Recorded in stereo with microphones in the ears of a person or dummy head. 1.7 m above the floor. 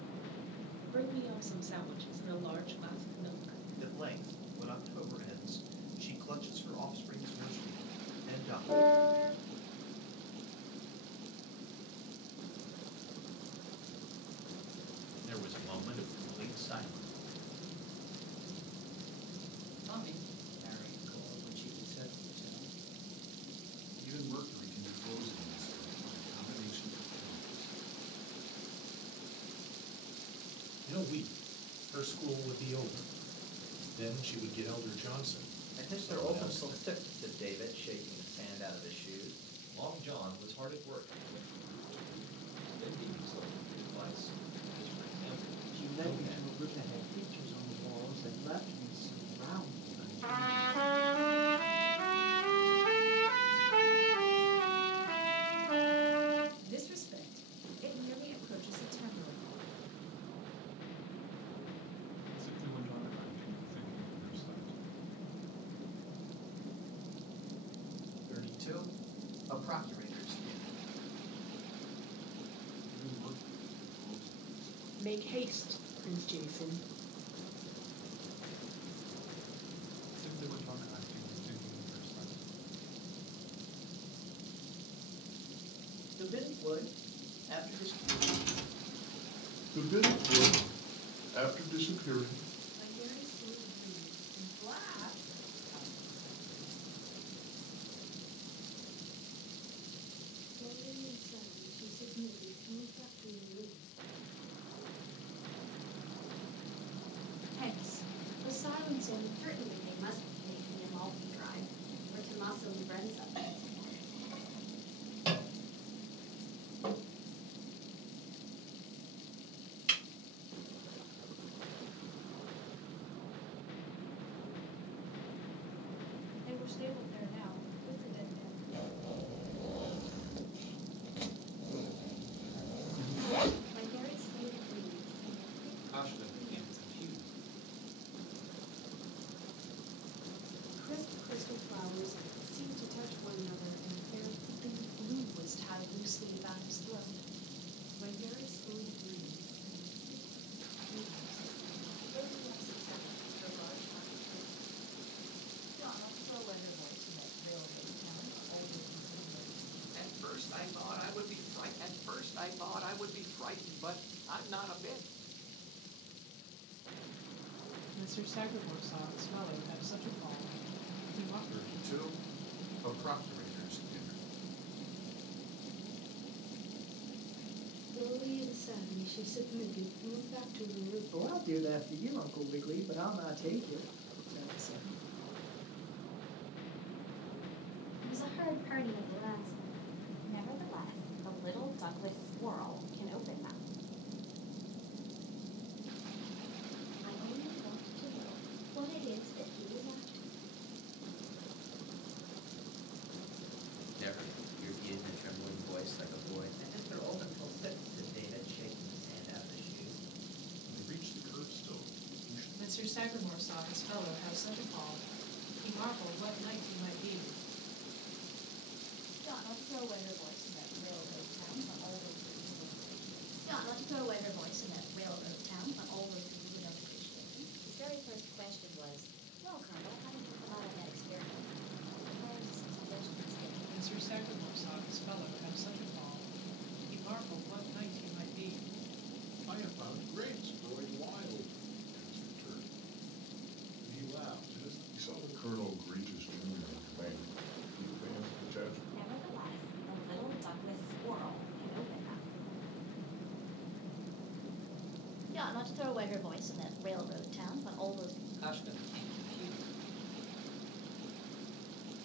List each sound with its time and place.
0.8 s a woman speaking: 55° right (ahead or behind), 0.9 m
3.8 s a man speaking: 60° right (ahead or behind), 1.5 m
8.7 s a piano: 25° right (ahead or behind), 1.5 m
15.2 s a man speaking: 5° left (ahead or behind), 0.7 m
19.9 s a man speaking: 45° right (ahead or behind), 1.0 m
24.0 s a man speaking: 60° right (ahead or behind), 1.2 m
30.9 s a man speaking: 35° right (ahead or behind), 1.5 m
35.8 s a man speaking: 10° right (ahead or behind), 0.7 m
39.7 s a man speaking: 40° right (ahead or behind), 1.6 m
45.7 s a woman speaking: 50° right (ahead or behind), 1.7 m
50.2 s a trumpet: 65° right (ahead or behind), 1.5 m
56.6 s a woman speaking: 60° right (ahead or behind), 0.7 m
62.3 s a man speaking: 60° right (ahead or behind), 1.0 m
68.3 s a man speaking: 25° right (ahead or behind), 1.3 m
72.8 s a man speaking: 40° right (ahead or behind), 1.3 m
75.0 s a woman speaking: 10° right (ahead or behind), 0.6 m
80.1 s a man speaking: 45° right (ahead or behind), 0.8 m
86.2 s a man speaking: 30° right (ahead or behind), 1.2 m
88.0 s a rattle: 85° right, 1.0 m
89.7 s a man speaking: 25° right (ahead or behind), 1.0 m
92.8 s a woman speaking: 60° right (ahead or behind), 1.8 m
94.6 s a woman speaking: 45° right (ahead or behind), 1.2 m
100.6 s a woman speaking: 30° right (ahead or behind), 1.3 m
107.6 s a woman speaking: 70° right (ahead or behind), 1.0 m
109.4 s a woman speaking: 65° right (ahead or behind), 1.3 m
113.3 s a clink: 30° right (ahead or behind), 1.6 m
119.9 s breaking glass: 50° right (ahead or behind), 1.8 m
126.5 s a woman speaking: 20° right (ahead or behind), 1.4 m
128.7 s a zipper: 10° left (ahead or behind), 0.6 m
133.7 s a woman speaking: 40° right (ahead or behind), 1.4 m
135.8 s a man speaking: 30° right (ahead or behind), 0.9 m
140.7 s a woman speaking: 65° right (ahead or behind), 1.8 m
144.4 s a woman speaking: 75° right (ahead or behind), 0.8 m
148.0 s a woman speaking: 15° right (ahead or behind), 1.4 m
152.1 s a woman speaking: 70° right (ahead or behind), 1.5 m
155.8 s a woman speaking: 60° left (ahead or behind), 0.8 m
159.9 s a man speaking: 65° right (ahead or behind), 1.2 m
161.8 s a man speaking: 15° right (ahead or behind), 0.5 m
168.0 s a woman speaking: 60° right (ahead or behind), 0.5 m
171.5 s a man speaking: 65° right (ahead or behind), 1.0 m
177.9 s a woman speaking: 15° right (ahead or behind), 0.7 m
181.1 s a man speaking: 55° right (ahead or behind), 0.7 m
188.0 s a woman speaking: 65° left (ahead or behind), 0.6 m
190.3 s a woman speaking: 15° left (ahead or behind), 0.5 m
197.0 s a woman speaking: 50° right (ahead or behind), 1.1 m
204.0 s a man speaking: 55° left (ahead or behind), 0.6 m
206.6 s a man speaking: 70° right (ahead or behind), 1.6 m
210.7 s a man speaking: 65° right (ahead or behind), 1.7 m
212.6 s a woman speaking: 65° right (ahead or behind), 1.2 m
219.2 s a woman speaking: 20° left (ahead or behind), 0.7 m
223.5 s a woman speaking: 75° right (ahead or behind), 1.0 m
227.7 s a woman speaking: 55° right (ahead or behind), 1.3 m
233.7 s a woman speaking: 50° right (ahead or behind), 0.8 m
239.5 s a man speaking: 25° right (ahead or behind), 0.6 m
244.9 s a man speaking: 20° right (ahead or behind), 0.7 m
248.9 s a woman speaking: 40° right (ahead or behind), 0.9 m
255.3 s a woman speaking: 5° right (ahead or behind), 0.7 m
258.3 s a man speaking: 35° right (ahead or behind), 1.1 m